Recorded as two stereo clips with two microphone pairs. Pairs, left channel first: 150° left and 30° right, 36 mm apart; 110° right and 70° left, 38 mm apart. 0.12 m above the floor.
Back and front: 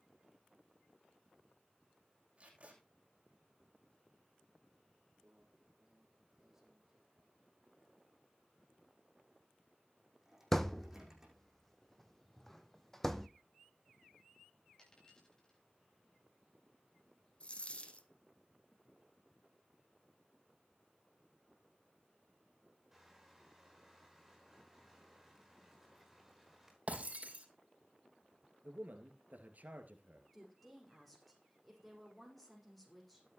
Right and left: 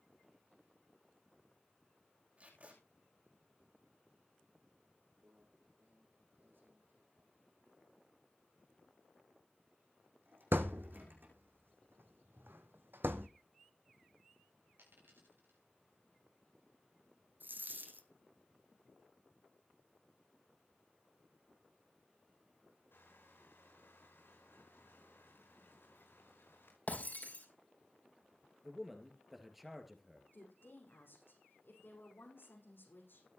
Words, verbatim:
The woman that had charge of her. Duke Dane asked if there were one sentence which,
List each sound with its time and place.
2.4 s tape being pulled: 25° left, 7 m
5.2 s a microwave: 55° left, 5 m
10.5 s a thud: 75° left, 1.0 m
14.8 s a dropped coin: 80° left, 7 m
17.4 s a dropped coin: 100° left, 1.2 m
22.9 s crushing: 110° right, 9 m
26.9 s breaking glass: 70° right, 3.5 m
28.6 s a man speaking: 15° right, 2 m
30.3 s a woman speaking: 120° right, 5.5 m